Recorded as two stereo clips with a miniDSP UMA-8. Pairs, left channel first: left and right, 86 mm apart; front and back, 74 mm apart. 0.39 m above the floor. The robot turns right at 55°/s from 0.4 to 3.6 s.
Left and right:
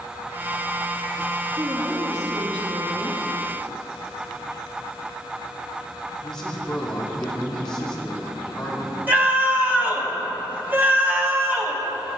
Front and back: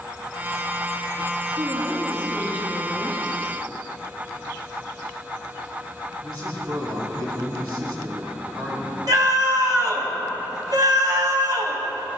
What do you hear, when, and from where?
1.6 s a woman speaking: 165° right, 3 m; by 3.2 s 70° right, 3 m
6.2 s a man speaking: 175° left, 4 m
9.1 s a scream: 155° right, 2 m